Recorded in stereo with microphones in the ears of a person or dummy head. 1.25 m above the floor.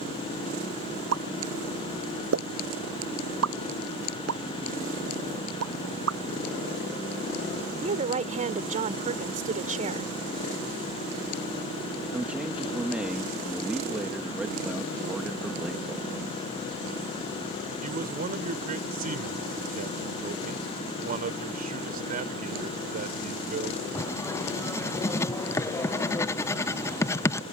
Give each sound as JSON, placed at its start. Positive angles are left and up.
{"t": 1.1, "sound": "a pop", "side_deg": -85}
{"t": 7.8, "sound": "a woman speaking", "side_deg": -35}
{"t": 12.1, "sound": "a man speaking", "side_deg": 0}
{"t": 17.8, "sound": "a man speaking", "side_deg": -40}
{"t": 23.9, "sound": "writing", "side_deg": 15}